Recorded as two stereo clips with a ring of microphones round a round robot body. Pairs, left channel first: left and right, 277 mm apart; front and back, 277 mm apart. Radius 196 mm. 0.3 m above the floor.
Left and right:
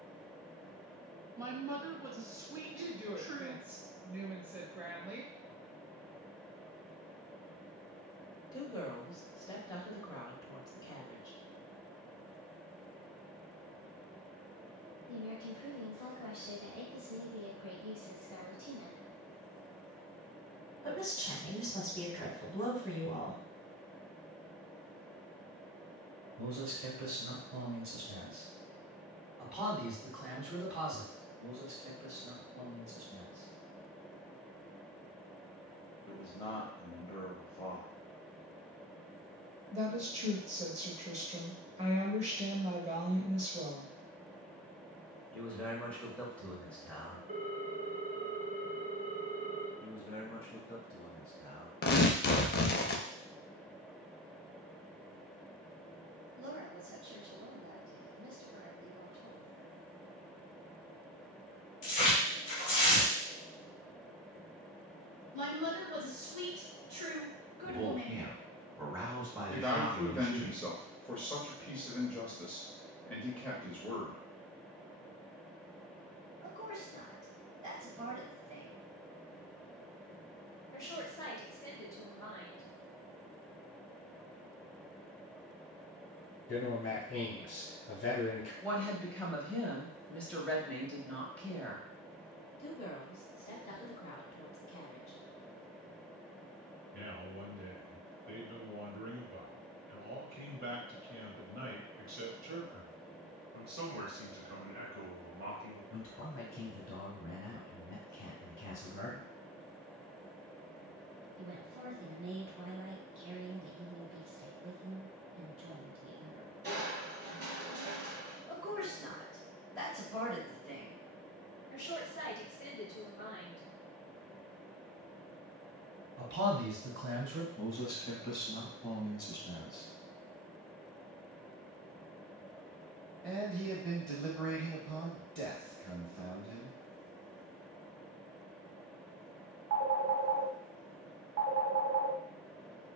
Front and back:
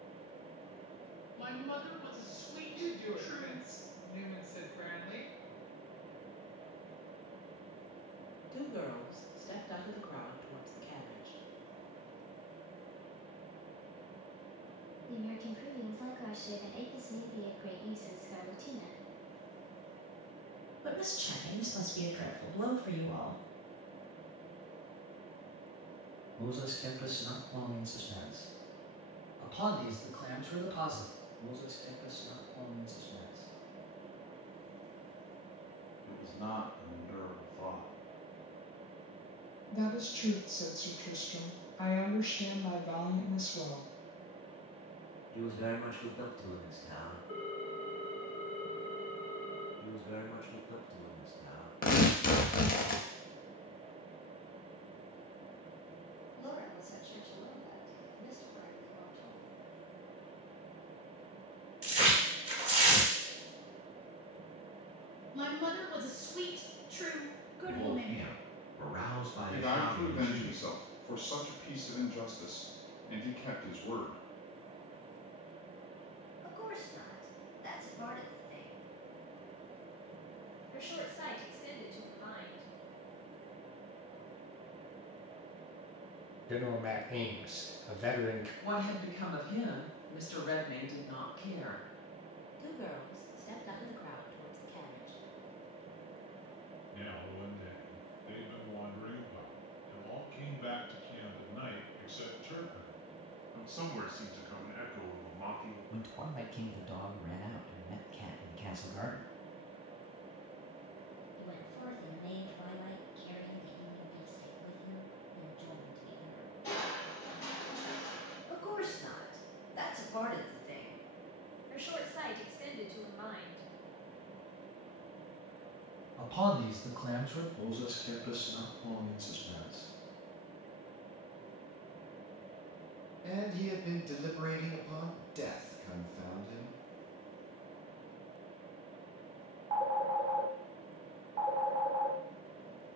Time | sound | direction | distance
1.4 | a woman speaking | 15° right | 1.6 m
2.7 | a woman speaking | 15° right | 1.2 m
8.5 | a woman speaking | 40° left | 1.1 m
15.1 | a woman speaking | 125° left | 1.3 m
20.8 | a woman speaking | 15° left | 2.5 m
26.4 | a man speaking | 110° right | 1.4 m
29.4 | a man speaking | straight ahead | 2.5 m
31.4 | a man speaking | 80° right | 1.2 m
36.1 | a man speaking | 30° left | 1.0 m
39.7 | a woman speaking | 60° right | 1.2 m
45.3 | a man speaking | 10° left | 1.4 m
47.3 | a ringtone | 35° right | 2.0 m
49.8 | a man speaking | 55° left | 1.4 m
51.8 | tearing paper | 50° left | 0.6 m
56.4 | a woman speaking | 55° right | 1.4 m
61.8 | tearing paper | 135° left | 1.2 m
65.3 | a woman speaking | 140° right | 1.3 m
67.6 | a man speaking | 20° right | 1.6 m
69.5 | a man speaking | 10° left | 1.0 m
76.4 | a woman speaking | 35° right | 2.5 m
80.7 | a woman speaking | 20° left | 1.7 m
86.5 | a man speaking | 105° left | 1.5 m
88.6 | a woman speaking | 5° left | 1.9 m
92.6 | a woman speaking | 70° left | 1.0 m
96.9 | a man speaking | 45° right | 1.6 m
103.5 | a man speaking | 115° right | 1.1 m
105.9 | a man speaking | 90° left | 1.3 m
111.4 | a woman speaking | 65° right | 1.8 m
116.6 | crushing | 35° right | 1.8 m
118.5 | a woman speaking | straight ahead | 1.5 m
121.7 | a woman speaking | 100° left | 1.5 m
126.2 | a man speaking | 100° right | 1.4 m
127.6 | a man speaking | 15° left | 1.8 m
133.2 | a man speaking | 175° left | 1.2 m
139.7 | a phone ringing | 115° right | 0.9 m